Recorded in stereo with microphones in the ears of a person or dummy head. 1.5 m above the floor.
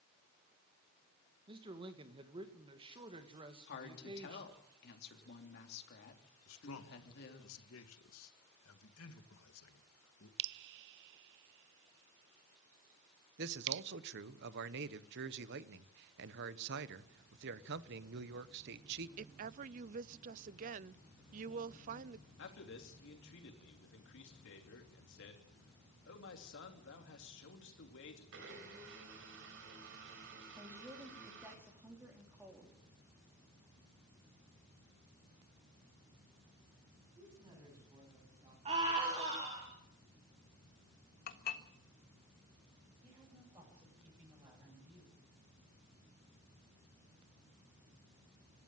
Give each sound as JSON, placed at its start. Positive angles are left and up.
{"t": 1.5, "sound": "a man speaking", "side_deg": -30, "distance_m": 2.0}
{"t": 3.7, "sound": "a woman speaking", "side_deg": 60, "distance_m": 3.0}
{"t": 6.5, "sound": "a man speaking", "side_deg": 75, "distance_m": 2.0}
{"t": 10.4, "sound": "dripping", "side_deg": -65, "distance_m": 0.5}
{"t": 13.4, "sound": "a man speaking", "side_deg": -65, "distance_m": 1.1}
{"t": 19.2, "sound": "a woman speaking", "side_deg": -40, "distance_m": 0.5}
{"t": 22.4, "sound": "a man speaking", "side_deg": 65, "distance_m": 3.5}
{"t": 28.3, "sound": "a blender", "side_deg": -70, "distance_m": 3.5}
{"t": 30.6, "sound": "a woman speaking", "side_deg": -10, "distance_m": 4.0}
{"t": 37.1, "sound": "a woman speaking", "side_deg": -20, "distance_m": 9.5}
{"t": 38.6, "sound": "a scream", "side_deg": -35, "distance_m": 4.5}
{"t": 41.3, "sound": "dishes clattering", "side_deg": 50, "distance_m": 1.5}
{"t": 43.0, "sound": "a woman speaking", "side_deg": -20, "distance_m": 8.0}